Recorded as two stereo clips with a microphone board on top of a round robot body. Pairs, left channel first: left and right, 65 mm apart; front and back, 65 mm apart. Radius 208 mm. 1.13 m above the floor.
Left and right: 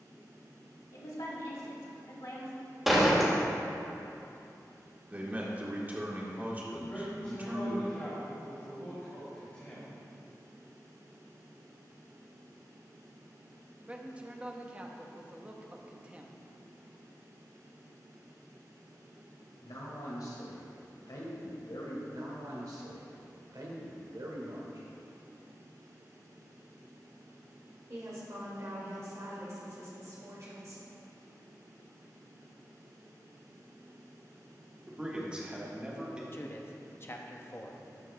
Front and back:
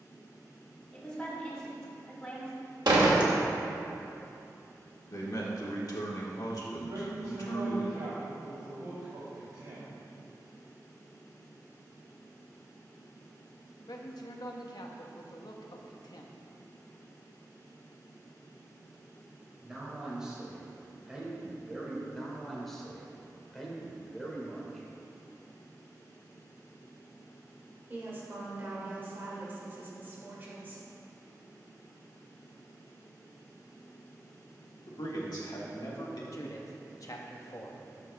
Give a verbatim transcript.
It was by the instant, at length. They met the returning husband, who turned in... The captain with the look of contempt. Breton turned on the captain with a look of contempt. Now I understand. Thank you very now I understand. Thank you very much. He has fallen downhill sadly since his misfortunes. The brigands have never... Judith, Chapter four.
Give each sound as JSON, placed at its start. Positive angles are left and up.
{"t": 0.9, "sound": "a woman speaking", "azimuth_deg": 75, "distance_m": 2.5}
{"t": 2.9, "sound": "a door slam", "azimuth_deg": -175, "distance_m": 1.1}
{"t": 5.1, "sound": "a man speaking", "azimuth_deg": -25, "distance_m": 1.5}
{"t": 6.9, "sound": "a man speaking", "azimuth_deg": 155, "distance_m": 1.9}
{"t": 13.9, "sound": "a man speaking", "azimuth_deg": -15, "distance_m": 0.7}
{"t": 19.6, "sound": "a man speaking", "azimuth_deg": 100, "distance_m": 2.0}
{"t": 22.1, "sound": "a man speaking", "azimuth_deg": -85, "distance_m": 1.9}
{"t": 27.9, "sound": "a woman speaking", "azimuth_deg": -125, "distance_m": 2.5}
{"t": 34.9, "sound": "a man speaking", "azimuth_deg": -15, "distance_m": 1.6}
{"t": 36.3, "sound": "a man speaking", "azimuth_deg": 35, "distance_m": 0.7}